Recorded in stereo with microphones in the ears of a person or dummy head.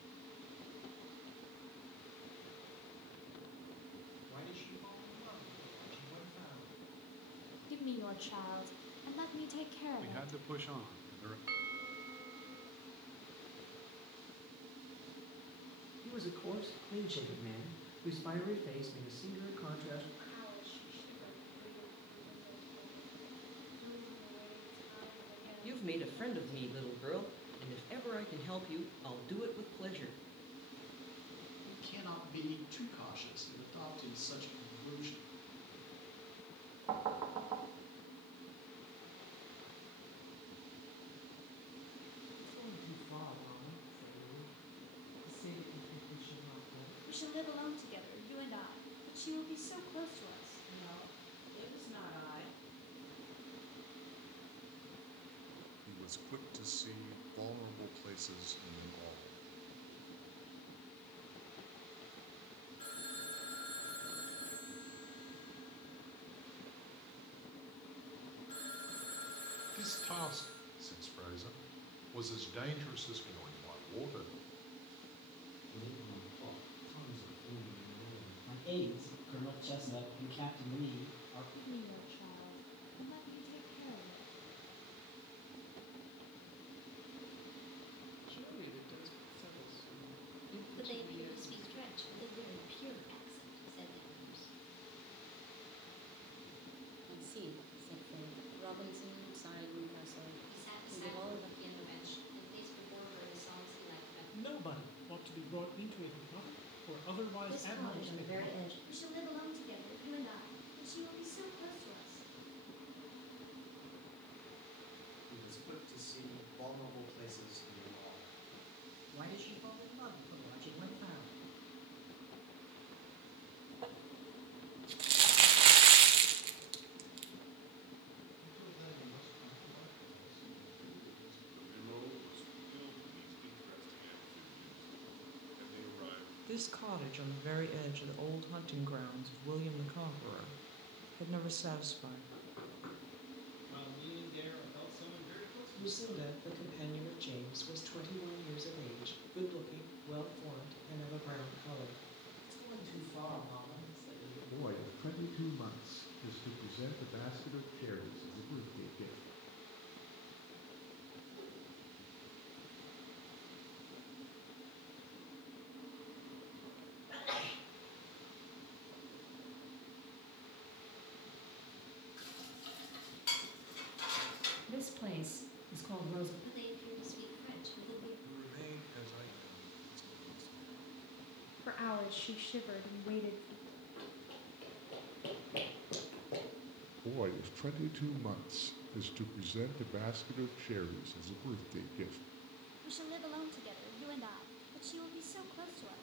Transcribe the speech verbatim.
Why did she fall in love? She wasn't found. Give me your child, and let me take care of it. We had to push on. He was a coarse, clean-shaven man whose fiery face made a singular contrast. You've made a friend of me, little girl, and if ever I can help you, I'll do it with pleasure. You cannot be too cautious in adopting such a conclusion. It's going too far, Mama, said Lily. To say that you think we should not go. We shall live alone together, you and I, but she will be so close to us. No, it was not I. He was quick to see vulnerable places in them all. This task, says Fraser, was as dangerous as going by water. My aides, Colonel Chestnut and Captain Lee, are... Give me your child, and let me take care of it. Surely it does settle some... But they appear to speak French with a very pure accent, said the others. I see, said Fred. Robinson sighed impressively. He sat beside her on the piano bench and placed before her the songs he liked. Nobody ought to be brought into it with nothing, or otherwise admirable. On the very edge. We shall live alone together, you and I, and she will be so close to us. He was quick to see vulnerable places in the wall. Why did she fall in love with watching when found? This cottage on the very edge of the old hunting grounds of William the Conqueror had never satisfied. While kneeling there, I felt someone very close. Lucinda, the companion of James, was twenty-one years of age, good-looking, well-formed, and of a brown color. It's going too far, Mama, said Lily. A boy of twenty-two months is to present a basket of cherries as a birthday gift. This place is called Rosa. But they appear to speak French with a weird... Remain as I am. For hours she shivered and waited. Boy of twenty-two months is to present a basket of cherries as a birthday gift. We shall live alone together, you and I, but she will be so close to us.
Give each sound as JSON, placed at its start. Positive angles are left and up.
{"t": 4.3, "sound": "a man speaking", "side_deg": 30, "distance_m": 3.5}
{"t": 7.7, "sound": "a woman speaking", "side_deg": 65, "distance_m": 0.9}
{"t": 10.0, "sound": "a man speaking", "side_deg": -15, "distance_m": 0.6}
{"t": 11.5, "sound": "a bell", "side_deg": -20, "distance_m": 0.6}
{"t": 16.0, "sound": "a man speaking", "side_deg": 5, "distance_m": 1.4}
{"t": 20.2, "sound": "a woman speaking", "side_deg": 75, "distance_m": 5.5}
{"t": 25.6, "sound": "a woman speaking", "side_deg": 0, "distance_m": 1.1}
{"t": 31.6, "sound": "a man speaking", "side_deg": 75, "distance_m": 2.5}
{"t": 36.9, "sound": "knocking", "side_deg": -25, "distance_m": 0.8}
{"t": 42.4, "sound": "a woman speaking", "side_deg": 65, "distance_m": 1.1}
{"t": 47.1, "sound": "a woman speaking", "side_deg": 30, "distance_m": 1.0}
{"t": 50.7, "sound": "a woman speaking", "side_deg": 80, "distance_m": 3.0}
{"t": 55.9, "sound": "a man speaking", "side_deg": -60, "distance_m": 0.7}
{"t": 62.8, "sound": "a phone ringing", "side_deg": 30, "distance_m": 1.6}
{"t": 69.8, "sound": "a man speaking", "side_deg": 0, "distance_m": 1.0}
{"t": 75.7, "sound": "a man speaking", "side_deg": 40, "distance_m": 2.5}
{"t": 78.5, "sound": "a man speaking", "side_deg": 25, "distance_m": 2.5}
{"t": 81.5, "sound": "a woman speaking", "side_deg": 50, "distance_m": 0.7}
{"t": 88.3, "sound": "a woman speaking", "side_deg": 25, "distance_m": 1.7}
{"t": 90.8, "sound": "a woman speaking", "side_deg": 35, "distance_m": 3.0}
{"t": 97.1, "sound": "a woman speaking", "side_deg": -30, "distance_m": 1.3}
{"t": 100.5, "sound": "a woman speaking", "side_deg": 45, "distance_m": 4.0}
{"t": 104.3, "sound": "a man speaking", "side_deg": 20, "distance_m": 1.4}
{"t": 107.5, "sound": "a woman speaking", "side_deg": 75, "distance_m": 3.0}
{"t": 108.9, "sound": "a woman speaking", "side_deg": 80, "distance_m": 5.0}
{"t": 115.3, "sound": "a man speaking", "side_deg": 45, "distance_m": 2.5}
{"t": 119.1, "sound": "a man speaking", "side_deg": -50, "distance_m": 1.0}
{"t": 123.8, "sound": "crumpling", "side_deg": -35, "distance_m": 0.7}
{"t": 128.4, "sound": "a man speaking", "side_deg": 85, "distance_m": 2.0}
{"t": 131.6, "sound": "a man speaking", "side_deg": -50, "distance_m": 1.1}
{"t": 136.5, "sound": "a woman speaking", "side_deg": -45, "distance_m": 0.7}
{"t": 142.3, "sound": "knocking", "side_deg": 80, "distance_m": 4.0}
{"t": 143.7, "sound": "a man speaking", "side_deg": 80, "distance_m": 3.0}
{"t": 145.8, "sound": "a woman speaking", "side_deg": 20, "distance_m": 2.5}
{"t": 152.4, "sound": "a woman speaking", "side_deg": 50, "distance_m": 5.5}
{"t": 154.5, "sound": "a man speaking", "side_deg": 70, "distance_m": 0.9}
{"t": 161.3, "sound": "a whoosh", "side_deg": 90, "distance_m": 3.5}
{"t": 167.1, "sound": "a sneeze", "side_deg": 35, "distance_m": 5.5}
{"t": 172.2, "sound": "dishes clattering", "side_deg": 45, "distance_m": 2.0}
{"t": 174.7, "sound": "a woman speaking", "side_deg": -15, "distance_m": 1.9}
{"t": 176.4, "sound": "a woman speaking", "side_deg": 85, "distance_m": 2.5}
{"t": 178.2, "sound": "a man speaking", "side_deg": -80, "distance_m": 1.1}
{"t": 181.7, "sound": "a woman speaking", "side_deg": 50, "distance_m": 0.6}
{"t": 183.7, "sound": "running footsteps", "side_deg": 30, "distance_m": 3.0}
{"t": 187.0, "sound": "a man speaking", "side_deg": -40, "distance_m": 0.5}
{"t": 192.8, "sound": "a woman speaking", "side_deg": -25, "distance_m": 0.6}